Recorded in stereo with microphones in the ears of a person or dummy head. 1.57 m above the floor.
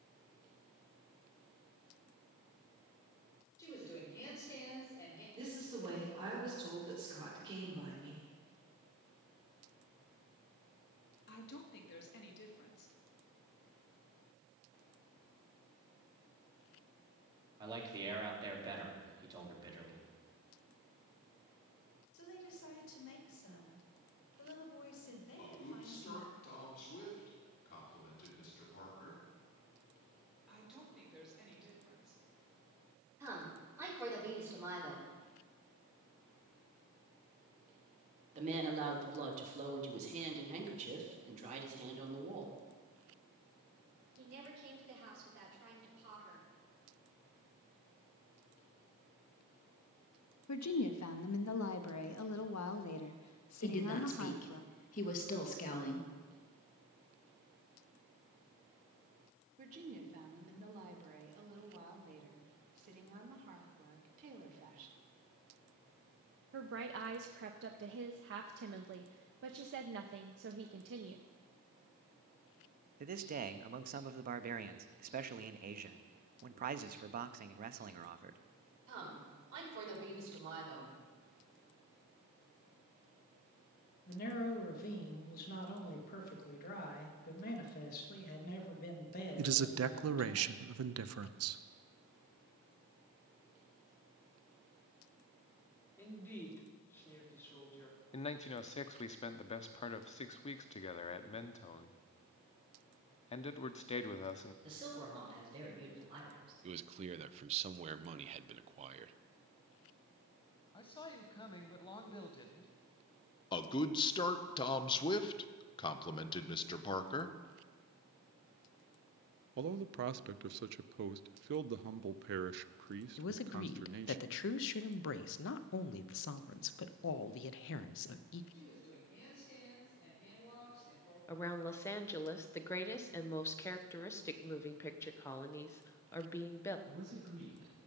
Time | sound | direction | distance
3.6 | a woman speaking | 20° left (ahead or behind) | 6.5 m
5.3 | a woman speaking | 30° right (ahead or behind) | 4.5 m
11.3 | a woman speaking | 60° left (ahead or behind) | 2 m
17.6 | a man speaking | 25° right (ahead or behind) | 3 m
22.1 | a woman speaking | 75° left (ahead or behind) | 3 m
25.4 | a man speaking | 50° left (ahead or behind) | 3.5 m
30.5 | a woman speaking | 5° right (ahead or behind) | 4.5 m
33.2 | a woman speaking | 15° right (ahead or behind) | 4.5 m
38.4 | a woman speaking | 40° right (ahead or behind) | 2.5 m
44.2 | a woman speaking | 60° right (ahead or behind) | 5.5 m
50.5 | a woman speaking | 80° left | 0.7 m
53.6 | a woman speaking | 45° left (ahead or behind) | 1.7 m
59.6 | a woman speaking | 50° right (ahead or behind) | 2.5 m
66.5 | a woman speaking | 50° right (ahead or behind) | 0.6 m
73.0 | a man speaking | 45° right (ahead or behind) | 0.7 m
78.9 | a woman speaking | 75° right (ahead or behind) | 5 m
84.1 | a man speaking | 55° left (ahead or behind) | 2.5 m
89.4 | a man speaking | 80° right | 0.7 m
96.0 | a woman speaking | 15° left (ahead or behind) | 3 m
98.1 | a man speaking | 30° left (ahead or behind) | 0.6 m
104.6 | a man speaking | 30° right (ahead or behind) | 5 m
106.6 | a man speaking | 35° right (ahead or behind) | 0.5 m
110.7 | a man speaking | 25° left (ahead or behind) | 1.0 m
113.5 | a man speaking | 25° left (ahead or behind) | 0.8 m
119.6 | a man speaking | 65° right (ahead or behind) | 0.5 m
123.2 | a man speaking | 70° left (ahead or behind) | 0.6 m
128.5 | a woman speaking | 55° left (ahead or behind) | 6.5 m
131.3 | a woman speaking | 15° left (ahead or behind) | 0.9 m
136.9 | a man speaking | 50° right (ahead or behind) | 2 m